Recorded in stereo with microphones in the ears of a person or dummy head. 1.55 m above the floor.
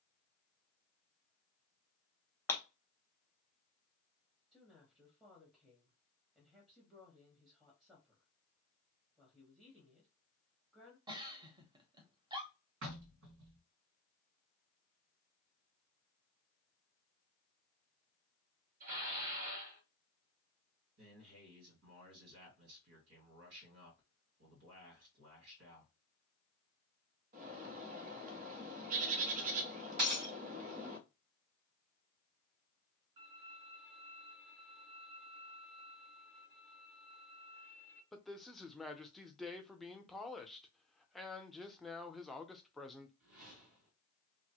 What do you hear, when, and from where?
2.5 s breaking glass: 15° left (ahead or behind), 1.0 m
4.5 s a woman speaking: 5° right (ahead or behind), 1.1 m
11.1 s a giggle: 25° right (ahead or behind), 0.6 m
12.8 s knocking: 75° right (ahead or behind), 1.9 m
18.8 s dishes clattering: 45° right (ahead or behind), 2 m
21.0 s a man speaking: 70° right (ahead or behind), 1.9 m
27.3 s a bird: 40° right (ahead or behind), 0.8 m
30.0 s breaking glass: 30° right (ahead or behind), 2 m
33.2 s a violin: 25° right (ahead or behind), 2.5 m
38.1 s a man speaking: centre (ahead or behind), 0.5 m
43.2 s a whoosh: 50° right (ahead or behind), 2.5 m